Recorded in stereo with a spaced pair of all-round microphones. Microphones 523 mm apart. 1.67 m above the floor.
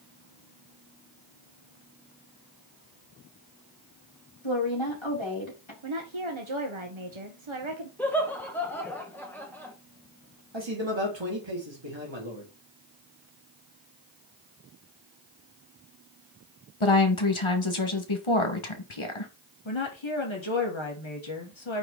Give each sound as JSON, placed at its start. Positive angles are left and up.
{"t": 4.4, "sound": "a woman speaking", "side_deg": 60, "distance_m": 3.0}
{"t": 5.8, "sound": "a woman speaking", "side_deg": -65, "distance_m": 1.0}
{"t": 8.0, "sound": "laughter", "side_deg": 5, "distance_m": 0.9}
{"t": 10.5, "sound": "a man speaking", "side_deg": -55, "distance_m": 2.0}
{"t": 16.8, "sound": "a woman speaking", "side_deg": 65, "distance_m": 1.5}
{"t": 19.6, "sound": "a woman speaking", "side_deg": 60, "distance_m": 1.4}